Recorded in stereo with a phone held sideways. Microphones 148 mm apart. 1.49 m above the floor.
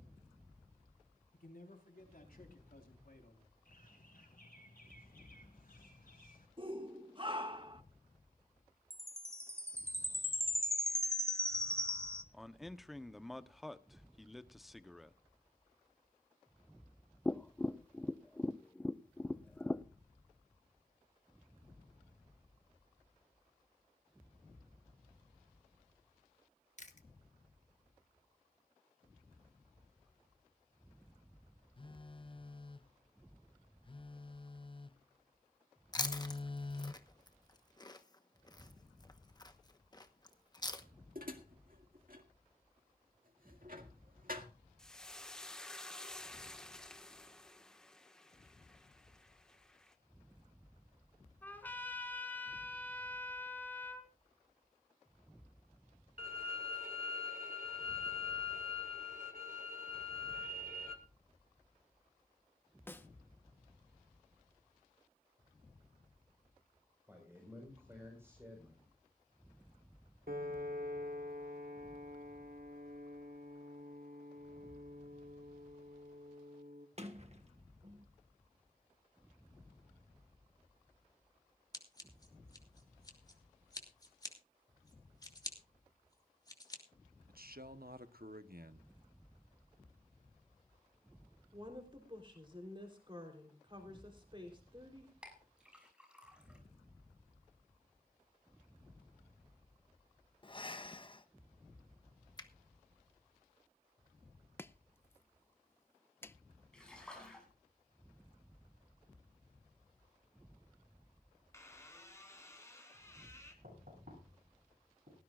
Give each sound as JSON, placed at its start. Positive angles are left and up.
{"t": 1.3, "sound": "a man speaking", "side_deg": 70, "distance_m": 5.0}
{"t": 3.6, "sound": "a bird", "side_deg": 75, "distance_m": 5.0}
{"t": 6.6, "sound": "a shout", "side_deg": -35, "distance_m": 1.5}
{"t": 8.9, "sound": "a chime", "side_deg": -15, "distance_m": 0.9}
{"t": 12.3, "sound": "a man speaking", "side_deg": 0, "distance_m": 0.8}
{"t": 17.2, "sound": "tapping", "side_deg": 10, "distance_m": 0.6}
{"t": 26.8, "sound": "chewing", "side_deg": 50, "distance_m": 1.3}
{"t": 31.8, "sound": "a phone buzzing", "side_deg": 35, "distance_m": 0.5}
{"t": 35.9, "sound": "chewing", "side_deg": 25, "distance_m": 1.1}
{"t": 41.1, "sound": "dishes clattering", "side_deg": -70, "distance_m": 2.0}
{"t": 44.8, "sound": "frying", "side_deg": 5, "distance_m": 1.6}
{"t": 51.4, "sound": "a trumpet", "side_deg": 10, "distance_m": 2.5}
{"t": 56.2, "sound": "a violin", "side_deg": -70, "distance_m": 2.5}
{"t": 62.9, "sound": "a snare drum", "side_deg": 15, "distance_m": 1.0}
{"t": 67.1, "sound": "a man speaking", "side_deg": -15, "distance_m": 5.0}
{"t": 70.3, "sound": "a piano", "side_deg": -80, "distance_m": 1.4}
{"t": 77.0, "sound": "a sliding door", "side_deg": -45, "distance_m": 1.5}
{"t": 81.7, "sound": "scissors", "side_deg": 25, "distance_m": 3.0}
{"t": 87.3, "sound": "a man speaking", "side_deg": -80, "distance_m": 1.0}
{"t": 91.5, "sound": "a woman speaking", "side_deg": -35, "distance_m": 3.5}
{"t": 95.2, "sound": "a clink", "side_deg": -5, "distance_m": 6.0}
{"t": 100.4, "sound": "breathing", "side_deg": 35, "distance_m": 0.9}
{"t": 102.4, "sound": "a finger snap", "side_deg": 30, "distance_m": 1.4}
{"t": 104.6, "sound": "chopping", "side_deg": 15, "distance_m": 0.5}
{"t": 106.7, "sound": "a splash", "side_deg": 5, "distance_m": 7.5}
{"t": 111.5, "sound": "a squeak", "side_deg": 20, "distance_m": 4.0}
{"t": 113.6, "sound": "knocking", "side_deg": -85, "distance_m": 7.0}